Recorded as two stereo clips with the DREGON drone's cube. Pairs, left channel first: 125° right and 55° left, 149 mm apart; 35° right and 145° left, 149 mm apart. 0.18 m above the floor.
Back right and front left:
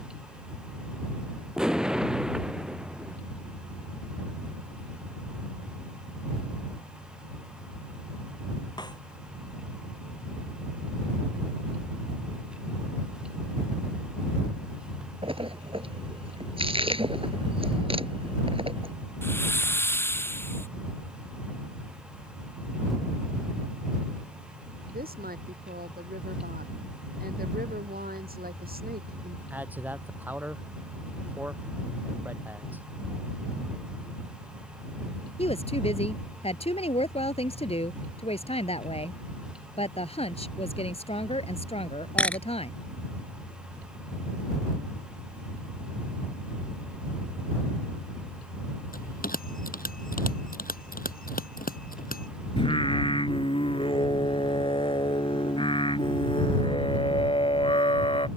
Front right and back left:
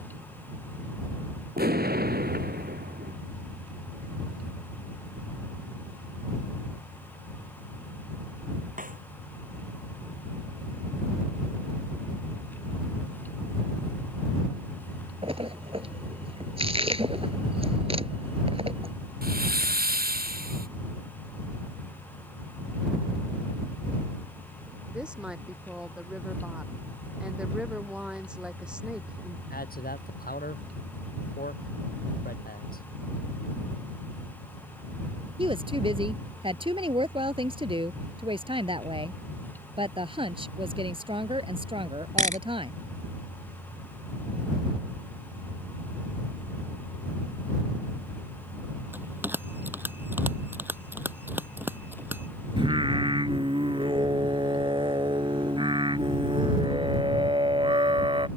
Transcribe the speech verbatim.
This might be called the river bottom, and the river winds like a snake. Add to that the powder, pork, and bread pellets. He was too busy, had too many worthwhile things to do, to waste time that way. But the hunch was getting stronger and stronger all the time.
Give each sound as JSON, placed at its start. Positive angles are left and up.
{"t": 1.6, "sound": "an explosion", "azimuth_deg": 140}
{"t": 8.8, "sound": "a snare drum", "azimuth_deg": 175}
{"t": 15.2, "sound": "a splash", "azimuth_deg": 100}
{"t": 19.2, "sound": "a hiss", "azimuth_deg": 160}
{"t": 24.9, "sound": "a woman speaking", "azimuth_deg": 60}
{"t": 29.5, "sound": "a man speaking", "azimuth_deg": -25}
{"t": 35.4, "sound": "a woman speaking", "azimuth_deg": -165}
{"t": 42.2, "sound": "a camera shutter", "azimuth_deg": 155}
{"t": 48.9, "sound": "a bell", "azimuth_deg": -140}
{"t": 52.6, "sound": "singing", "azimuth_deg": -170}